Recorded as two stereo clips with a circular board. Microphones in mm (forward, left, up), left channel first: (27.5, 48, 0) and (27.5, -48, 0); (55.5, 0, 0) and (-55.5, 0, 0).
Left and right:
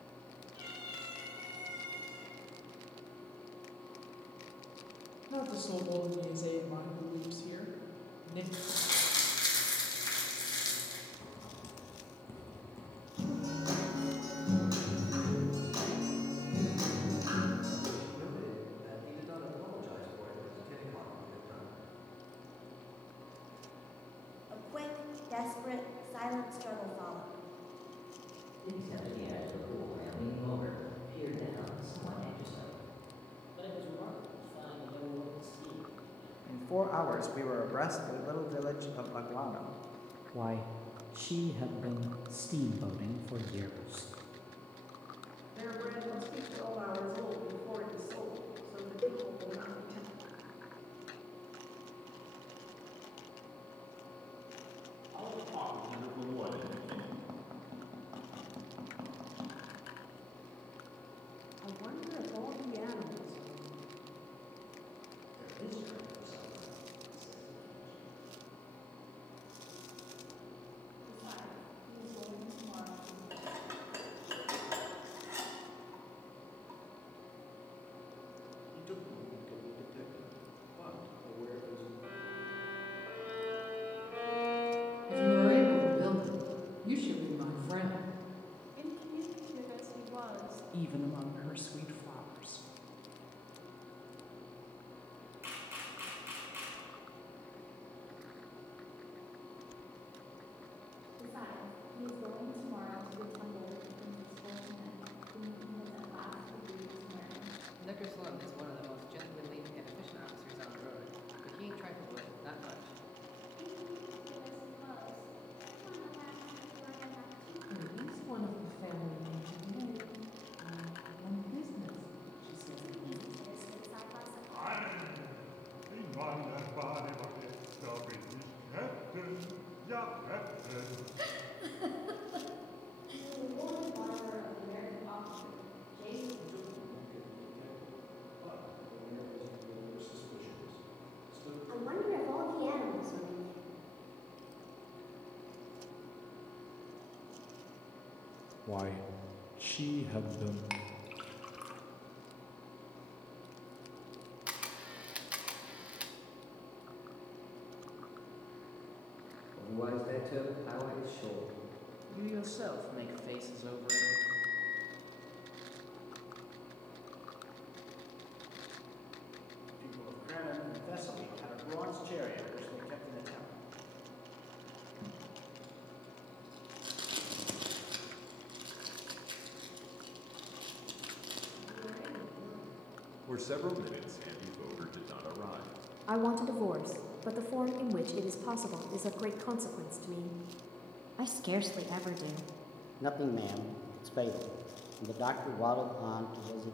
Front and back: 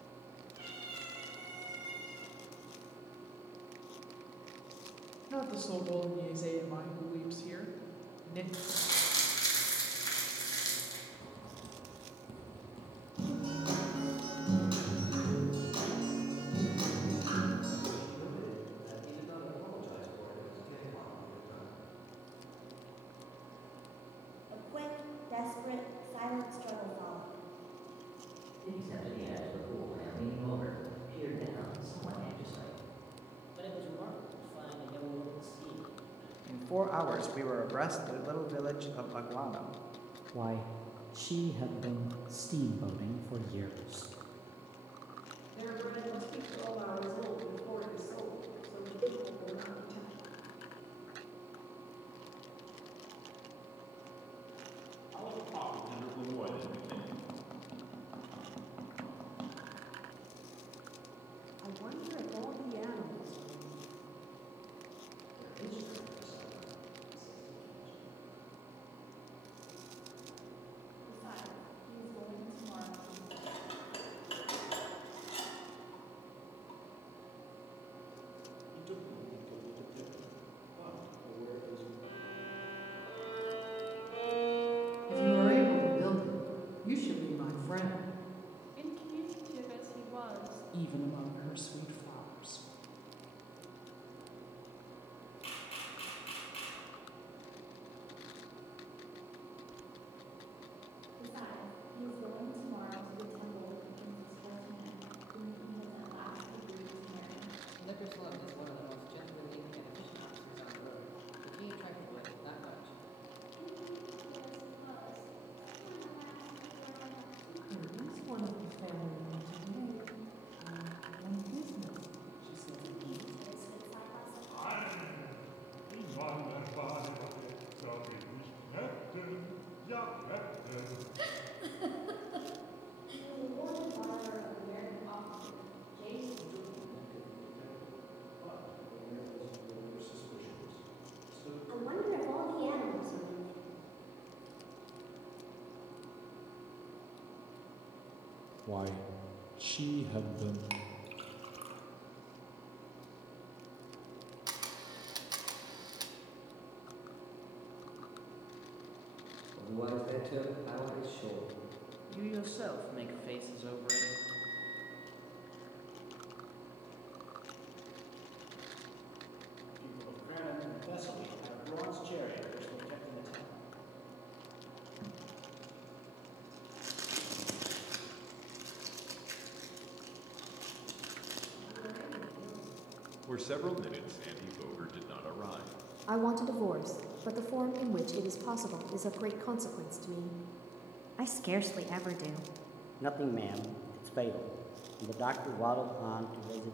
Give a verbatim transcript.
Not the slow bolognese in mind who lives here. Nick. Desperate, silent struggle followed. He accepted the ads of the pool and leaning over, peered down somewhat anxiously. But it was remarkable to find a young woman's speed. In four hours we were abreast the little village of Aguado. Why, she had been steamboating for years. Their bread must be twelve hours old before it is sold, so the people will not be tempted. I wonder if all the animals there is a even among her sweet flowers. Besides, he is going tomorrow to the temple with Princess Fortuna, whom he has at last agreed to marry. Nickerson is one of the most genuinely and efficient officers on the road. If he tried to work that much. At least one of the family members. Why, she had been... Otherwise they took our shore. You yourself make faces over it. People of Kremen and Thessaly had a bronze chariot which they kept in the town. For several minutes, Andy Boger did not arrive. I want a divorce, but the form in which it is possible is of great consequence to me. I scarcely ever do. Nothing, ma'am. It's fatal. And the doctor waddled on to his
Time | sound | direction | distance
0.5 | a cat meowing | 120° right | 3 m
5.3 | a woman speaking | 80° left | 1.2 m
8.5 | crumpling | 50° left | 1.9 m
11.1 | writing | 35° left | 1.6 m
13.2 | a guitar | 135° right | 3 m
18.0 | a man speaking | 35° right | 2.5 m
24.5 | a woman speaking | straight behind | 1.7 m
28.6 | a man speaking | 105° left | 2.5 m
33.5 | a man speaking | 90° left | 2 m
36.5 | a man speaking | 100° left | 0.8 m
40.3 | a man speaking | 140° right | 0.6 m
45.5 | a woman speaking | 20° right | 2 m
49.0 | a cowbell | 145° left | 0.5 m
55.1 | a man speaking | 80° right | 3.5 m
56.9 | tapping | 110° right | 0.8 m
61.6 | a woman speaking | 135° left | 1.1 m
65.4 | a woman speaking | 30° left | 3.5 m
71.1 | a woman speaking | 75° right | 2.5 m
73.3 | dishes clattering | 30° right | 1.2 m
78.7 | a man speaking | 160° left | 1.5 m
82.0 | a violin | 20° right | 1.7 m
85.1 | a woman speaking | 60° right | 1.6 m
88.8 | a woman speaking | 110° right | 0.9 m
90.7 | a woman speaking | 20° left | 0.7 m
95.4 | a camera shutter | 25° right | 2.5 m
101.2 | a woman speaking | 145° right | 2.0 m
107.8 | a man speaking | 5° right | 1.2 m
113.6 | a woman speaking | 15° left | 3 m
117.7 | a woman speaking | 130° left | 1.5 m
122.8 | a woman speaking | 25° right | 1.9 m
124.5 | singing | 35° right | 0.8 m
131.2 | a giggle | 130° right | 1.0 m
133.1 | a woman speaking | 60° left | 4 m
136.4 | a man speaking | 110° right | 4 m
141.7 | a woman speaking | 135° right | 2.5 m
148.7 | a man speaking | 155° left | 0.7 m
150.7 | a clink | 170° right | 0.5 m
154.5 | a camera shutter | 160° right | 0.5 m
159.6 | a man speaking | 150° left | 1.0 m
162.1 | a woman speaking | 115° right | 0.9 m
163.9 | a bell | 125° right | 2.5 m
169.7 | a man speaking | 25° left | 1.2 m
175.0 | tape being pulled | 115° right | 0.7 m
181.6 | a woman speaking | 95° right | 4 m
183.3 | a man speaking | 105° right | 0.7 m
186.1 | a woman speaking | 140° right | 0.7 m
191.2 | a woman speaking | 115° right | 0.6 m
193.0 | a man speaking | 65° left | 0.6 m